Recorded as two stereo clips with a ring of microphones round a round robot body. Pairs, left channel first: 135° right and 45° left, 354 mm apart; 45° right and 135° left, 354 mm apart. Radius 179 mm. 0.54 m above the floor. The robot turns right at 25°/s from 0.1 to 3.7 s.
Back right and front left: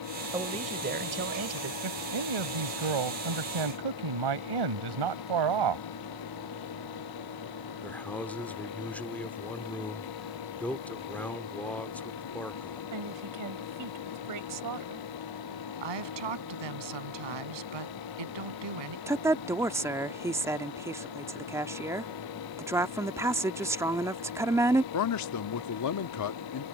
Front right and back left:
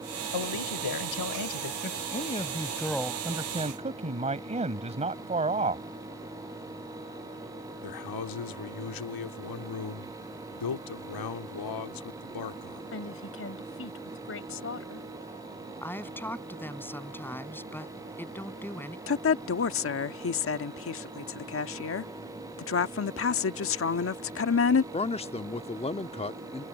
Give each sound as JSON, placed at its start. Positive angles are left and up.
{"t": 0.3, "sound": "a man speaking", "azimuth_deg": -35}
{"t": 1.8, "sound": "a man speaking", "azimuth_deg": 15}
{"t": 7.8, "sound": "a man speaking", "azimuth_deg": -50}
{"t": 12.9, "sound": "a woman speaking", "azimuth_deg": 10}
{"t": 15.8, "sound": "a woman speaking", "azimuth_deg": 40}
{"t": 19.1, "sound": "a woman speaking", "azimuth_deg": -30}
{"t": 24.9, "sound": "a man speaking", "azimuth_deg": -115}